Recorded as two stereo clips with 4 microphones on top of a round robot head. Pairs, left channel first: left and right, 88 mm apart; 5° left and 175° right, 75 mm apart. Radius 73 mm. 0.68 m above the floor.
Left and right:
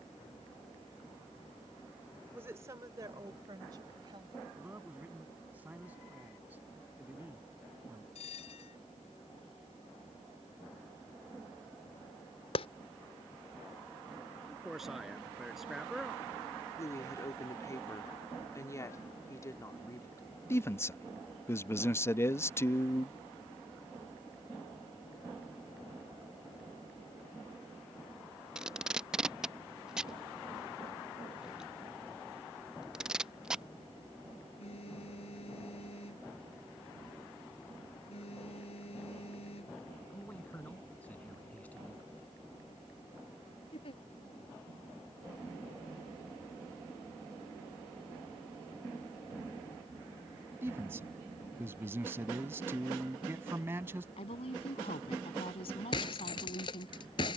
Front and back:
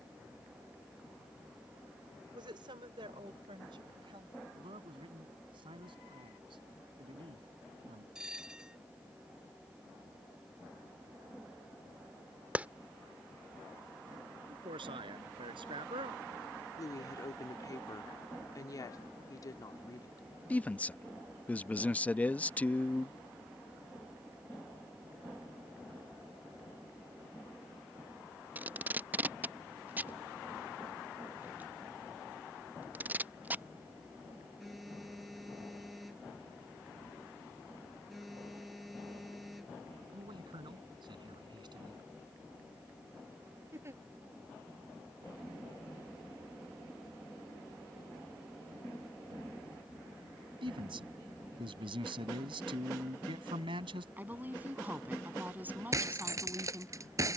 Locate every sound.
2.3 s a woman speaking: 160° right; by 4.4 s 140° right
4.5 s a man speaking: 165° right
8.2 s a bell: 105° left
12.6 s a clap: 115° left
14.5 s a man speaking: 175° right
16.8 s a woman speaking: 35° left
20.5 s a man speaking: 60° left
28.6 s tape being pulled: 160° right
34.6 s a phone buzzing: 95° left
40.1 s a man speaking: 165° left
43.7 s a giggle: 130° left
50.6 s a man speaking: 160° right
54.2 s a woman speaking: 120° left
55.9 s breaking glass: 140° left